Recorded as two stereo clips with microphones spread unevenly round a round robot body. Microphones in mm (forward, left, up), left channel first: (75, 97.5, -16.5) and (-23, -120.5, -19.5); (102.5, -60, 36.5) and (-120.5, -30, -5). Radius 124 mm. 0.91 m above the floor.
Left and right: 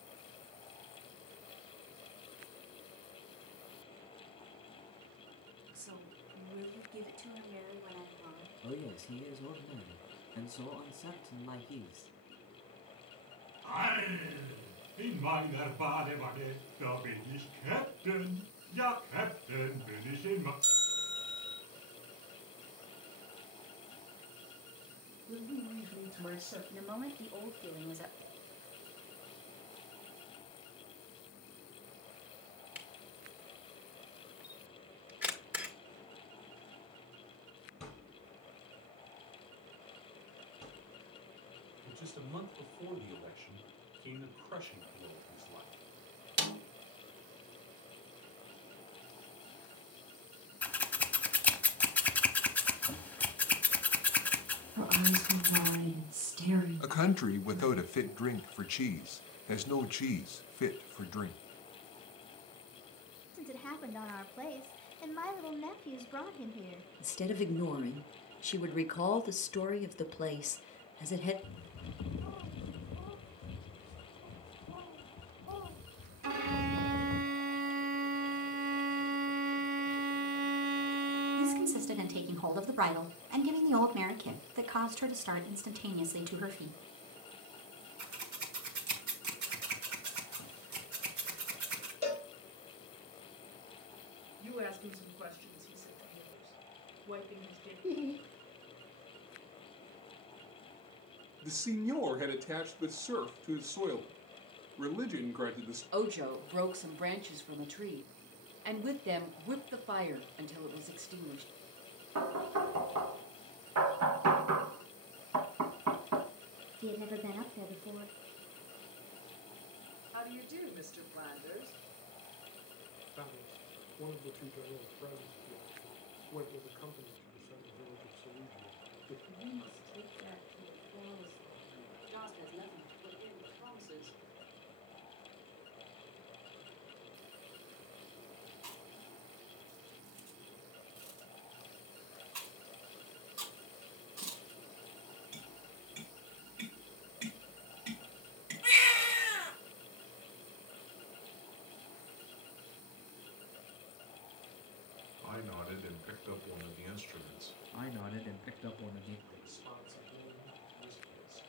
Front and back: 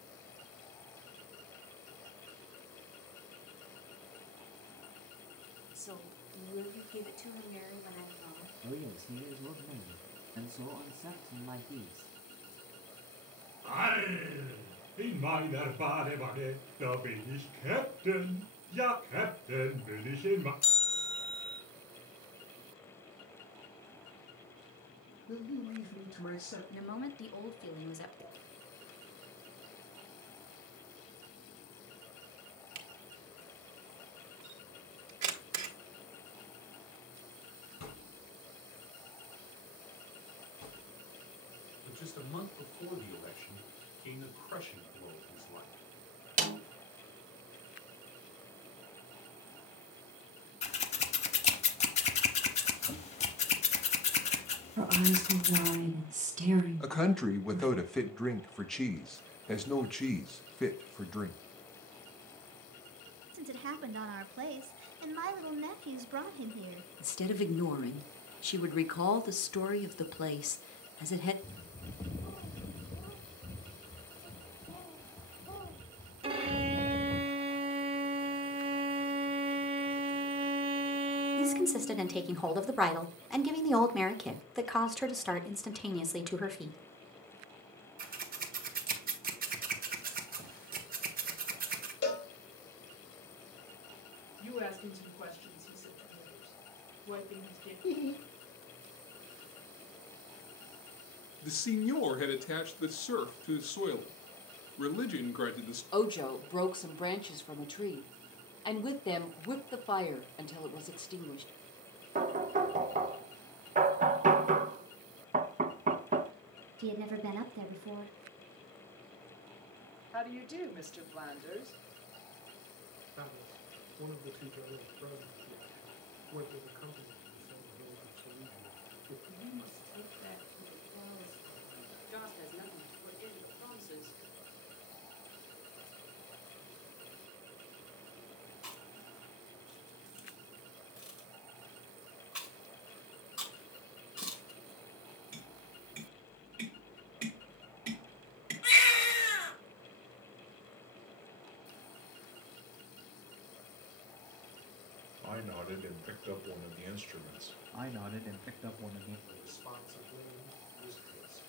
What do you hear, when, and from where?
5.8 s a woman speaking: 90° right, 1.7 m; by 8.5 s 35° right, 2 m
8.6 s a man speaking: 105° left, 0.9 m
13.6 s singing: 130° right, 3 m
20.6 s a bell: 40° right, 3.5 m
25.3 s a man speaking: 35° right, 2.0 m
26.7 s a woman speaking: 35° right, 1.4 m
28.2 s a pop: 125° right, 5.5 m
32.8 s a camera shutter: 165° left, 1.4 m
37.8 s a thud: 25° right, 5.5 m
41.8 s a man speaking: 40° right, 3.5 m
46.4 s a snare drum: 155° right, 1.5 m
50.6 s scissors: 15° right, 0.8 m
54.8 s a woman speaking: 140° right, 1.3 m
56.8 s a man speaking: 85° left, 0.7 m
63.3 s a woman speaking: 150° left, 0.7 m
67.0 s a woman speaking: 10° left, 0.9 m
71.4 s a bird: 65° left, 0.6 m
76.2 s a violin: 130° right, 1.7 m
81.4 s a woman speaking: 105° right, 1.5 m
88.0 s scissors: 135° right, 1.5 m
92.0 s a cowbell: 50° right, 3 m
94.4 s a woman speaking: 70° right, 4 m
97.8 s laughter: 35° right, 0.9 m
101.4 s a man speaking: 35° right, 1.1 m
105.9 s a woman speaking: 80° right, 1.3 m
112.2 s knocking: 140° right, 0.6 m
116.8 s a woman speaking: 165° left, 1.1 m
120.1 s a woman speaking: 100° right, 1.9 m
123.2 s a man speaking: 140° left, 1.6 m
129.3 s a woman speaking: 30° right, 3 m
132.1 s a woman speaking: 50° right, 2.5 m
138.6 s chewing: 105° right, 1.9 m
145.3 s tapping: 135° right, 2.5 m
148.6 s a baby crying: 15° right, 6 m
155.2 s a man speaking: 140° right, 1.8 m
157.7 s a man speaking: 100° left, 0.9 m
159.3 s a man speaking: 85° right, 4.5 m